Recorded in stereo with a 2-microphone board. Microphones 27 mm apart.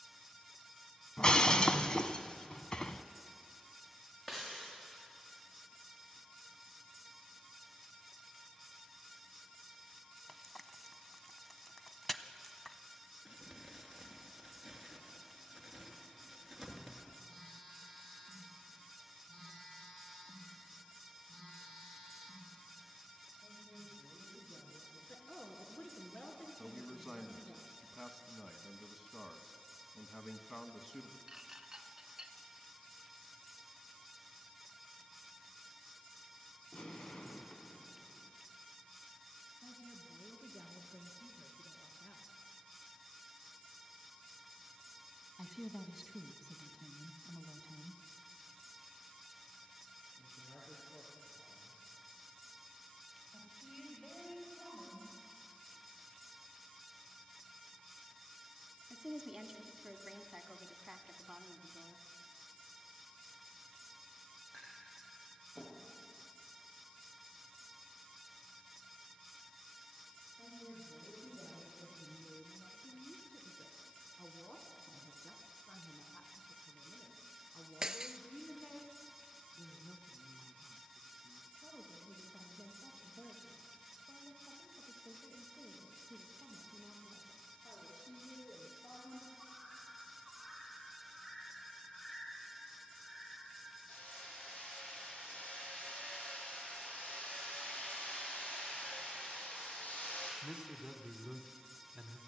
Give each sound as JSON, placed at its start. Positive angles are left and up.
{"t": 1.2, "sound": "breaking glass", "side_deg": 30, "distance_m": 0.9}
{"t": 4.3, "sound": "breaking glass", "side_deg": 20, "distance_m": 7.0}
{"t": 10.3, "sound": "frying", "side_deg": 10, "distance_m": 0.7}
{"t": 13.2, "sound": "crumpling", "side_deg": 0, "distance_m": 2.0}
{"t": 17.3, "sound": "a phone buzzing", "side_deg": 20, "distance_m": 6.0}
{"t": 23.4, "sound": "a woman speaking", "side_deg": 50, "distance_m": 7.0}
{"t": 25.1, "sound": "a woman speaking", "side_deg": 45, "distance_m": 3.0}
{"t": 26.6, "sound": "a man speaking", "side_deg": 5, "distance_m": 1.6}
{"t": 31.3, "sound": "dishes clattering", "side_deg": -20, "distance_m": 1.4}
{"t": 36.7, "sound": "an explosion", "side_deg": 45, "distance_m": 1.6}
{"t": 39.6, "sound": "a woman speaking", "side_deg": 25, "distance_m": 2.5}
{"t": 45.4, "sound": "a woman speaking", "side_deg": 0, "distance_m": 1.3}
{"t": 50.2, "sound": "a man speaking", "side_deg": 65, "distance_m": 6.0}
{"t": 53.3, "sound": "a woman speaking", "side_deg": 0, "distance_m": 5.0}
{"t": 58.9, "sound": "a woman speaking", "side_deg": -15, "distance_m": 1.5}
{"t": 64.5, "sound": "tapping", "side_deg": 65, "distance_m": 9.0}
{"t": 70.4, "sound": "a woman speaking", "side_deg": 65, "distance_m": 8.5}
{"t": 72.0, "sound": "a woman speaking", "side_deg": 45, "distance_m": 2.5}
{"t": 77.8, "sound": "breaking glass", "side_deg": -25, "distance_m": 0.6}
{"t": 79.5, "sound": "a man speaking", "side_deg": 20, "distance_m": 1.9}
{"t": 81.6, "sound": "a woman speaking", "side_deg": 30, "distance_m": 5.0}
{"t": 87.6, "sound": "a woman speaking", "side_deg": 60, "distance_m": 5.0}
{"t": 89.4, "sound": "a bird", "side_deg": 0, "distance_m": 4.0}
{"t": 93.9, "sound": "hammering", "side_deg": 80, "distance_m": 6.0}
{"t": 100.4, "sound": "a man speaking", "side_deg": -35, "distance_m": 1.3}